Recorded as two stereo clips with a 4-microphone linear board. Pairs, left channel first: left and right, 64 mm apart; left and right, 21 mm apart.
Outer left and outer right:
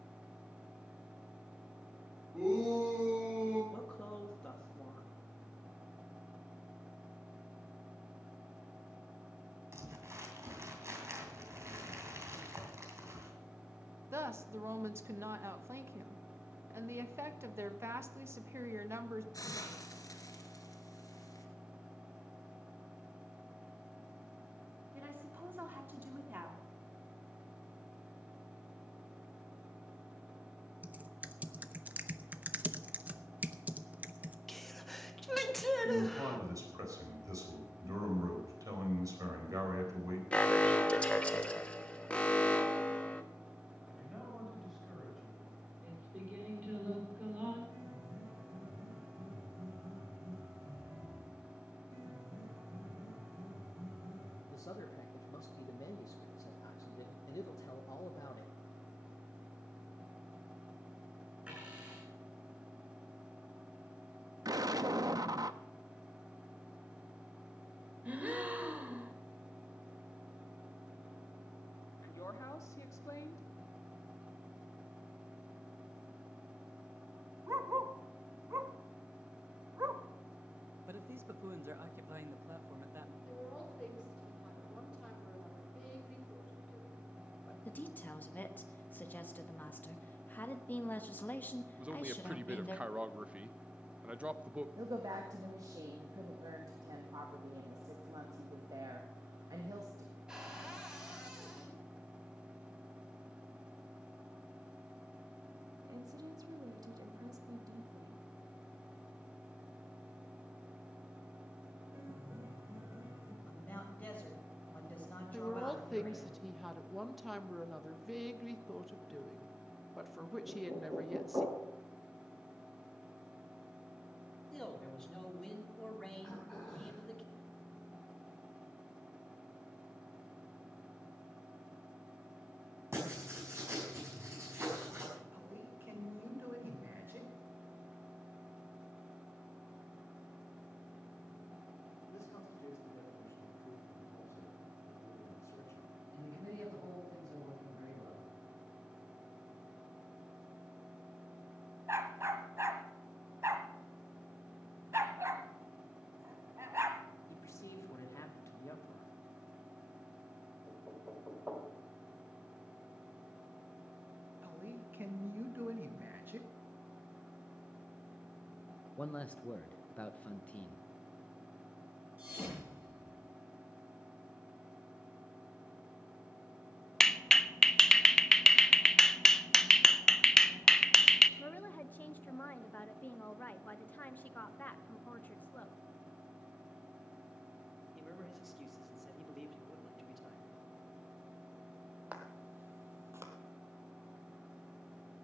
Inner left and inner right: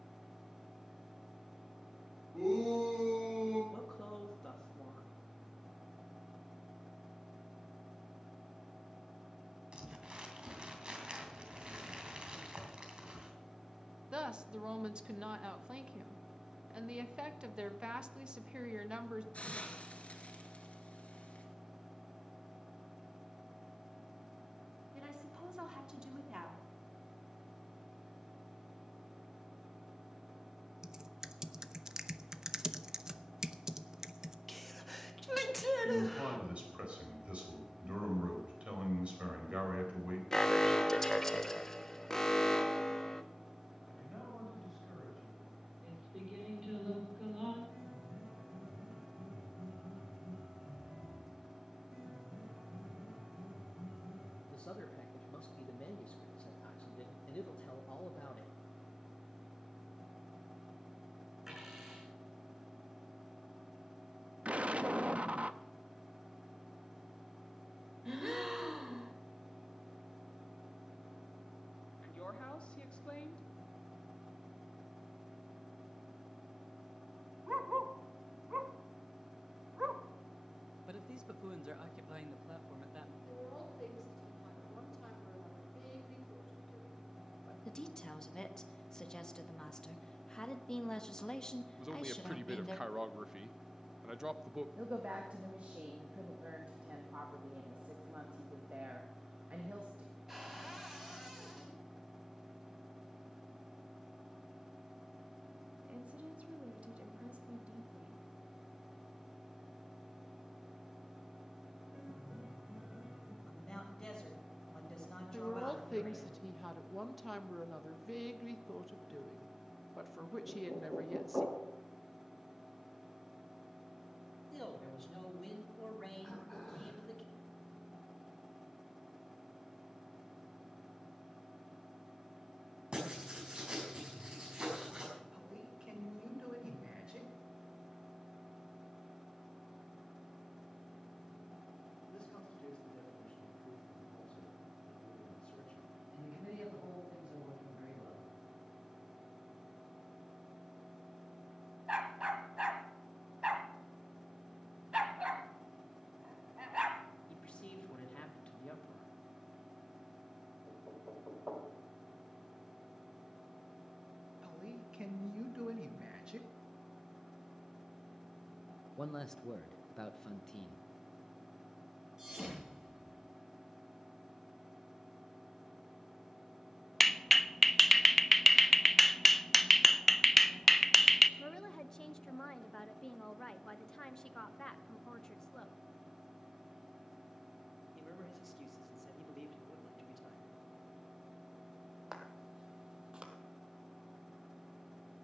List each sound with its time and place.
2.3 s a shout: 25° right (ahead or behind), 7.5 m; by 3.6 s 20° right (ahead or behind), 8 m
3.7 s a woman speaking: 15° left (ahead or behind), 1.6 m
9.7 s crumpling: 45° right (ahead or behind), 2.5 m
14.1 s a woman speaking: 40° right (ahead or behind), 1.0 m
19.3 s a hiss: 65° left (ahead or behind), 2.5 m
24.9 s a woman speaking: 30° right (ahead or behind), 2.5 m
30.8 s typing on a keyboard: 25° right (ahead or behind), 0.6 m
34.5 s a sneeze: 5° left (ahead or behind), 1.0 m
35.8 s a man speaking: 60° right (ahead or behind), 4 m
40.3 s an alarm: 20° left (ahead or behind), 1.2 m
43.8 s a man speaking: 5° right (ahead or behind), 5 m
45.8 s singing: 25° right (ahead or behind), 4 m
47.7 s a piano: 60° right (ahead or behind), 7.5 m
54.5 s a man speaking: 60° left (ahead or behind), 1.0 m
61.5 s a dropped coin: 20° right (ahead or behind), 8.5 m
64.5 s an explosion: 70° right (ahead or behind), 0.6 m
68.0 s a gasp: 25° right (ahead or behind), 1.5 m
72.0 s a woman speaking: 50° left (ahead or behind), 1.5 m
77.5 s a dog barking: 45° right (ahead or behind), 1.1 m
80.9 s a man speaking: 35° right (ahead or behind), 1.0 m
83.2 s a woman speaking: 15° right (ahead or behind), 3 m
87.7 s a woman speaking: 25° left (ahead or behind), 1.2 m
91.8 s a man speaking: 20° right (ahead or behind), 0.8 m
94.8 s a woman speaking: 70° right (ahead or behind), 1.7 m
100.3 s a cupboard door: 15° right (ahead or behind), 8 m
105.8 s a woman speaking: 75° right (ahead or behind), 1.8 m
111.9 s a piano: 40° right (ahead or behind), 3 m
113.5 s a man speaking: 25° left (ahead or behind), 5 m
115.3 s a woman speaking: 5° right (ahead or behind), 1.2 m
120.5 s knocking: 80° right, 9 m
124.5 s a man speaking: 5° left (ahead or behind), 3 m
126.2 s throat clearing: 10° left (ahead or behind), 6.5 m
132.9 s writing: 45° right (ahead or behind), 5.5 m
135.3 s a man speaking: 35° right (ahead or behind), 4 m
142.1 s a man speaking: 50° left (ahead or behind), 2 m
146.1 s a man speaking: 65° right (ahead or behind), 8 m
151.9 s a dog barking: 45° right (ahead or behind), 1.4 m
157.3 s a man speaking: 50° left (ahead or behind), 2 m
160.7 s knocking: 15° right (ahead or behind), 3 m
164.4 s a man speaking: 35° right (ahead or behind), 1.5 m
169.0 s a man speaking: 20° left (ahead or behind), 0.6 m
172.2 s a thud: 25° right (ahead or behind), 6.5 m
177.0 s a clap: 10° left (ahead or behind), 0.5 m
181.4 s a woman speaking: 25° left (ahead or behind), 0.8 m
187.9 s a man speaking: 5° right (ahead or behind), 1.8 m
192.1 s footsteps: 20° right (ahead or behind), 1.5 m; by 193.3 s 45° right (ahead or behind), 1.4 m